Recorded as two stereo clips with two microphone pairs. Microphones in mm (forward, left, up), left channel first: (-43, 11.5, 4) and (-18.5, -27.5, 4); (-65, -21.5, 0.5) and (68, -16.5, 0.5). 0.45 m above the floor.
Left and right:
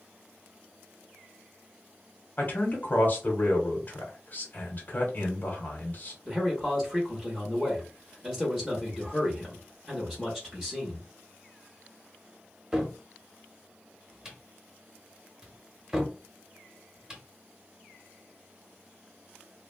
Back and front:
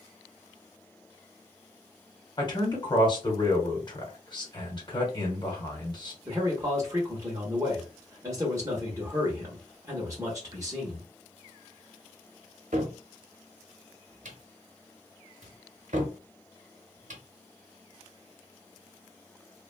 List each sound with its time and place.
2.4 s a man speaking: 145° left, 1.1 m
6.2 s a man speaking: 30° left, 0.9 m
12.7 s a cupboard door: 15° left, 0.8 m